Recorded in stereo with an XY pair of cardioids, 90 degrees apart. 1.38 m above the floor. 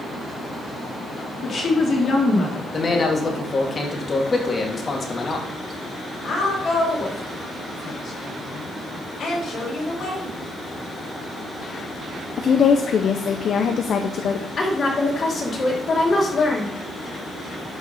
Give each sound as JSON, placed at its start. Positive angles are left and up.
{"t": 1.4, "sound": "a woman speaking", "azimuth_deg": 45, "distance_m": 3.5}
{"t": 2.7, "sound": "a man speaking", "azimuth_deg": 35, "distance_m": 2.5}
{"t": 6.2, "sound": "a woman speaking", "azimuth_deg": 60, "distance_m": 5.5}
{"t": 12.4, "sound": "a woman speaking", "azimuth_deg": 60, "distance_m": 0.7}
{"t": 14.6, "sound": "a woman speaking", "azimuth_deg": 50, "distance_m": 3.0}